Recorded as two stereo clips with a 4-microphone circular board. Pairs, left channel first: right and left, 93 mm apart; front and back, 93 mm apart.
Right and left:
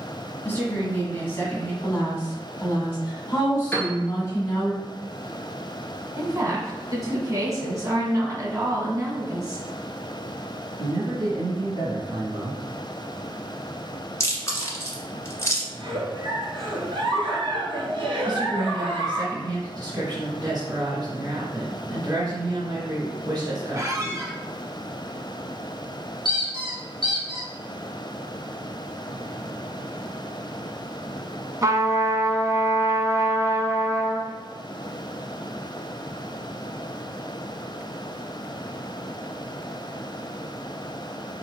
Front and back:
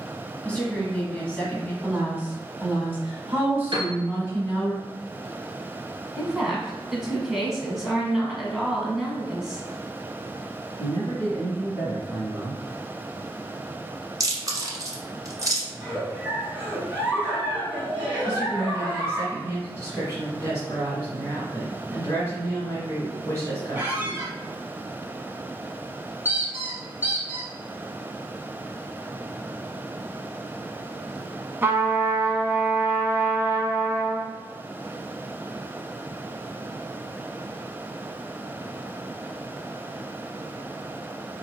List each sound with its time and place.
0.5 s a woman speaking: 60° right, 1.4 m
1.8 s a woman speaking: 125° right, 1.6 m
3.7 s a piano: 160° right, 1.1 m
6.2 s a woman speaking: 100° left, 1.3 m
10.8 s a man speaking: 70° left, 2.0 m
14.2 s chewing: 140° right, 1.1 m
15.7 s a giggle: 105° left, 1.5 m
18.2 s a woman speaking: 60° left, 1.7 m
23.8 s a squeak: 125° left, 0.9 m
26.2 s a squeak: 115° left, 1.0 m
31.6 s a trumpet: 125° left, 0.7 m